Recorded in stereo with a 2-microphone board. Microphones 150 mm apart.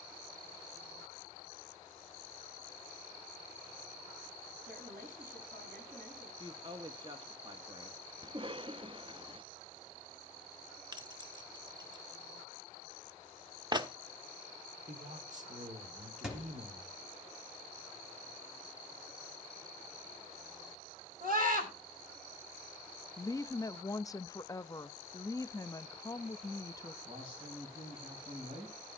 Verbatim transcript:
Certain relationships are detrimental. You've always justified those. He walks slowly, dreaming. Ah! Leave him at once and forever. Leave him and come with me to... Was anything happening late?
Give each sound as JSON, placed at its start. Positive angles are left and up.
{"t": 4.6, "sound": "a woman speaking", "side_deg": -75, "distance_m": 7.0}
{"t": 6.4, "sound": "a woman speaking", "side_deg": -30, "distance_m": 1.0}
{"t": 8.2, "sound": "a cough", "side_deg": -35, "distance_m": 0.5}
{"t": 10.9, "sound": "keys jangling", "side_deg": -30, "distance_m": 0.9}
{"t": 14.9, "sound": "a man speaking", "side_deg": -55, "distance_m": 1.8}
{"t": 16.2, "sound": "a thud", "side_deg": -5, "distance_m": 3.0}
{"t": 21.2, "sound": "a scream", "side_deg": -70, "distance_m": 3.5}
{"t": 23.2, "sound": "a woman speaking", "side_deg": 25, "distance_m": 0.6}
{"t": 27.1, "sound": "a man speaking", "side_deg": -35, "distance_m": 6.5}